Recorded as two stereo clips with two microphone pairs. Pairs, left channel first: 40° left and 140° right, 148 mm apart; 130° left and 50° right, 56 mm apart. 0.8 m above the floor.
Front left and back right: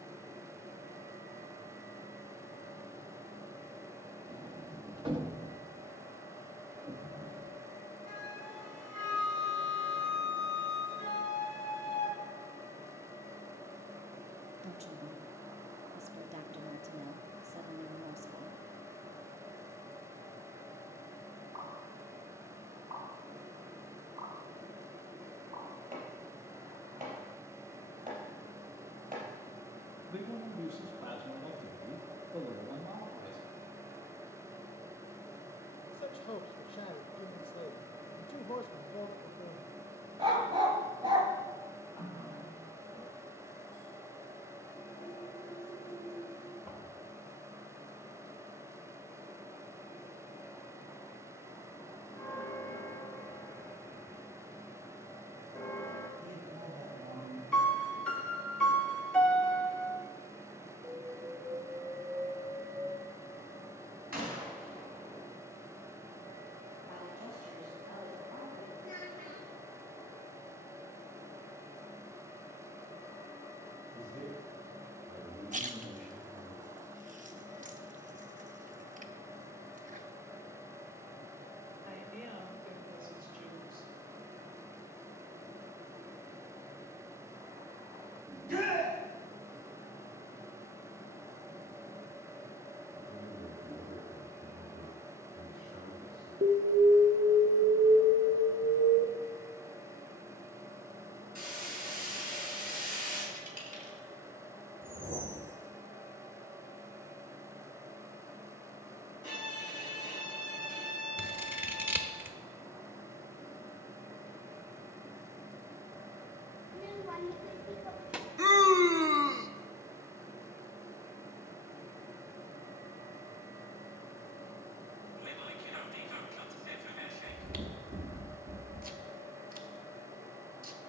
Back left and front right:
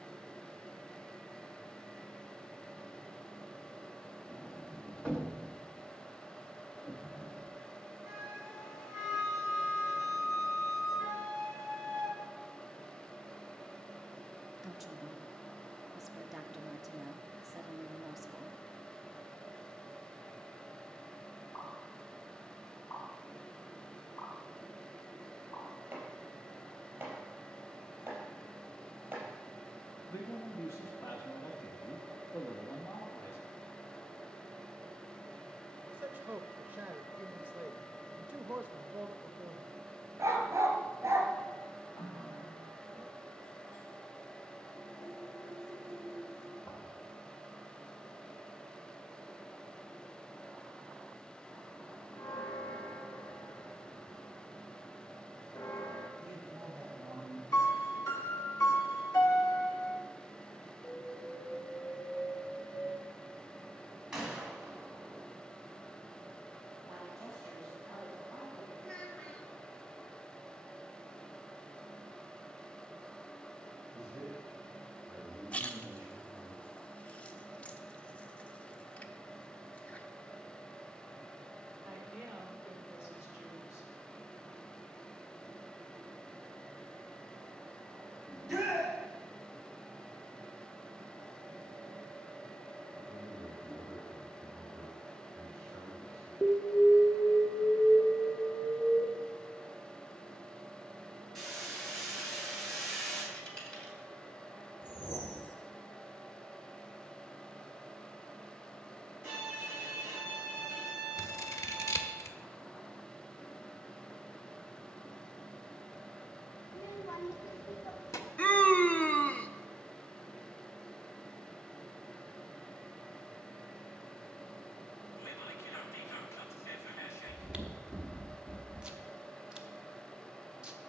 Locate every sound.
4.3 s a sliding door: 170° right, 1.1 m
8.0 s a flute: 115° right, 6 m
14.6 s a woman speaking: 140° right, 0.8 m
21.5 s a pop: 165° left, 4 m
25.9 s chopping: 115° right, 4 m
30.1 s a man speaking: 155° left, 1.2 m
35.9 s a man speaking: 5° left, 0.5 m
40.2 s a dog barking: 90° right, 1.9 m
42.0 s a running tap: 115° left, 2.5 m
46.6 s knocking: 135° left, 3 m
52.1 s a bell: 115° left, 1.3 m
56.2 s a man speaking: 110° right, 3.5 m
57.5 s a piano: 125° left, 1.4 m
60.8 s an alarm: 150° left, 2.5 m
64.1 s a gunshot: 130° right, 2.5 m
66.9 s a woman speaking: 150° right, 3.5 m
68.8 s a child speaking: 160° right, 1.7 m
73.9 s a man speaking: 135° right, 5.5 m
75.5 s a splash: 165° right, 0.7 m
81.8 s a woman speaking: 125° right, 3 m
88.3 s a shout: 140° right, 6 m
93.0 s a man speaking: 140° right, 5.5 m
96.4 s an alarm: 140° right, 0.7 m
101.3 s hammering: 145° right, 5 m
103.3 s a dropped coin: 160° right, 2.0 m
104.8 s a whoosh: 125° right, 3.5 m
109.2 s a violin: 120° right, 6 m
111.2 s scissors: 145° left, 0.8 m
116.7 s a child speaking: 140° left, 1.0 m
118.4 s a scream: 175° left, 0.6 m
125.2 s whispering: 155° left, 1.3 m
127.3 s chewing: 125° right, 0.9 m